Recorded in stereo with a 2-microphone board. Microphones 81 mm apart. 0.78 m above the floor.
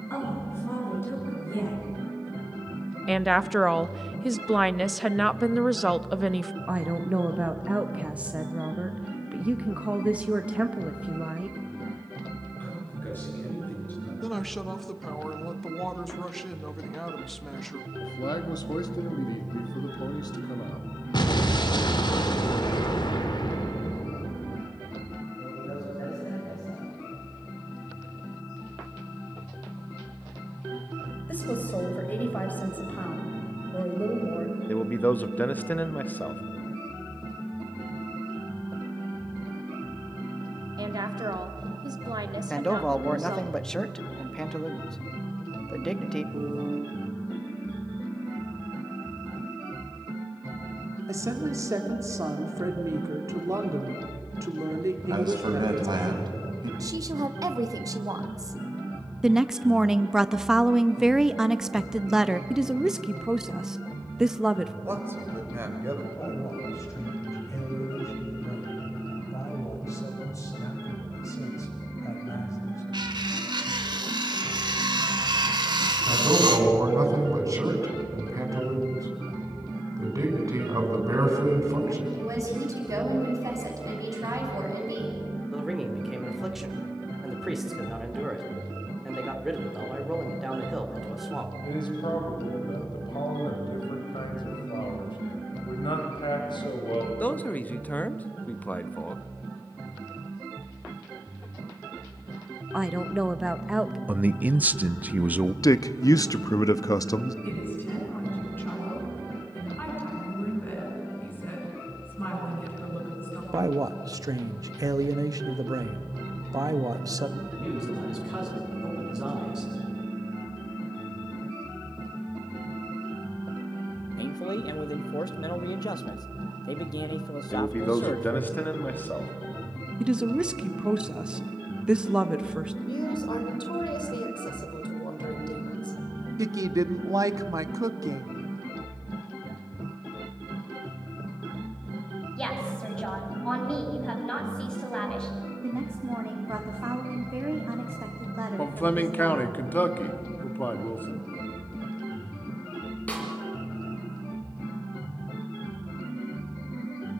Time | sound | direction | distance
0.1 | a woman speaking | 30° left (ahead or behind) | 9 m
3.1 | a woman speaking | centre (ahead or behind) | 0.5 m
6.7 | a woman speaking | 15° right (ahead or behind) | 0.9 m
12.6 | a man speaking | 20° left (ahead or behind) | 9.5 m
14.2 | a woman speaking | 5° left (ahead or behind) | 1.1 m
18.0 | a man speaking | 55° left (ahead or behind) | 1.3 m
21.1 | an explosion | 65° left (ahead or behind) | 1.6 m
25.4 | a man speaking | 45° left (ahead or behind) | 5.5 m
31.3 | a woman speaking | 20° left (ahead or behind) | 3.5 m
34.7 | a man speaking | 20° left (ahead or behind) | 0.7 m
40.8 | a woman speaking | 55° right (ahead or behind) | 1.6 m
42.5 | a man speaking | 5° left (ahead or behind) | 0.9 m
46.3 | a piano | 90° right | 4 m
51.1 | a woman speaking | 40° right (ahead or behind) | 2.5 m
55.1 | a man speaking | 60° right (ahead or behind) | 4.5 m
56.8 | a woman speaking | 45° right (ahead or behind) | 1.1 m
59.2 | a woman speaking | 5° right (ahead or behind) | 0.5 m
62.5 | a woman speaking | 5° right (ahead or behind) | 0.6 m
64.8 | a man speaking | 30° right (ahead or behind) | 3 m
66.2 | a man speaking | 40° left (ahead or behind) | 5.5 m
72.9 | cutlery clinking | 65° right (ahead or behind) | 1.7 m
76.1 | a man speaking | 40° right (ahead or behind) | 5.5 m
82.1 | a woman speaking | 40° right (ahead or behind) | 6 m
85.5 | a man speaking | 5° right (ahead or behind) | 2.5 m
91.6 | a man speaking | 70° left (ahead or behind) | 3.5 m
97.2 | a man speaking | 20° left (ahead or behind) | 0.8 m
102.7 | a woman speaking | 5° right (ahead or behind) | 0.6 m
104.1 | a man speaking | 20° right (ahead or behind) | 0.5 m
105.6 | a man speaking | 45° left (ahead or behind) | 0.6 m
107.4 | a woman speaking | 25° left (ahead or behind) | 7.5 m
113.5 | a man speaking | 45° right (ahead or behind) | 0.9 m
117.5 | a man speaking | 10° right (ahead or behind) | 8.5 m
124.2 | a man speaking | 55° left (ahead or behind) | 0.7 m
127.5 | a man speaking | 25° left (ahead or behind) | 1.7 m
130.0 | a woman speaking | 10° right (ahead or behind) | 0.9 m
132.8 | a woman speaking | 70° left (ahead or behind) | 2.5 m
136.4 | a woman speaking | 45° right (ahead or behind) | 0.9 m
142.4 | a woman speaking | 10° left (ahead or behind) | 5.5 m
145.6 | a woman speaking | 30° right (ahead or behind) | 1.4 m
148.6 | a man speaking | 25° left (ahead or behind) | 1.4 m
153.1 | a snare drum | 20° left (ahead or behind) | 4.5 m